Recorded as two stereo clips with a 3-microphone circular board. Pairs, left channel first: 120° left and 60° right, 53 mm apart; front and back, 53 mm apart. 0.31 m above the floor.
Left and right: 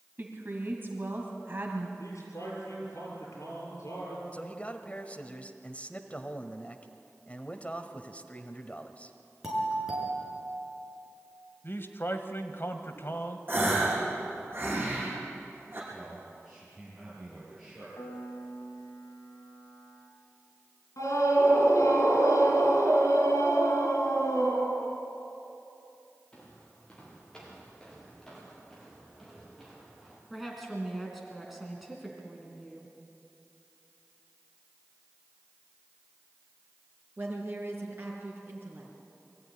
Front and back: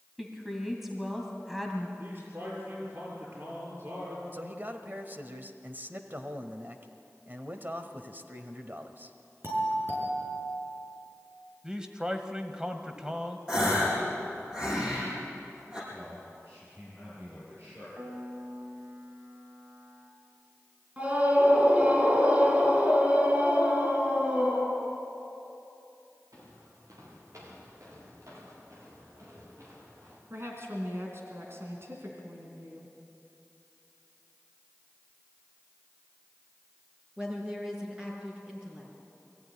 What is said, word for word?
It creates wealth admirals. These trifling contretemps are... So he got a pair of scissors and snipped a hole in the neck and went off with his three hundred dollars. These trifling contretemps... Perhaps from the abstract scientific point of view. Whether there is an active intellect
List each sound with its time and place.
0.2 s a woman speaking: 95° right, 2.5 m
2.0 s a man speaking: 140° left, 8 m
4.3 s a man speaking: 165° left, 1.1 m
9.4 s a doorbell: 140° right, 6 m
11.6 s a man speaking: 110° left, 1.6 m
13.5 s a gasp: 110° right, 6 m
15.9 s a man speaking: 140° right, 7 m
18.0 s a piano: 125° left, 4 m
21.0 s a scream: 115° left, 3.5 m
26.3 s footsteps: 165° right, 8 m; by 30.2 s 150° right, 6.5 m
30.3 s a woman speaking: 150° right, 3 m
37.2 s a woman speaking: 110° right, 5.5 m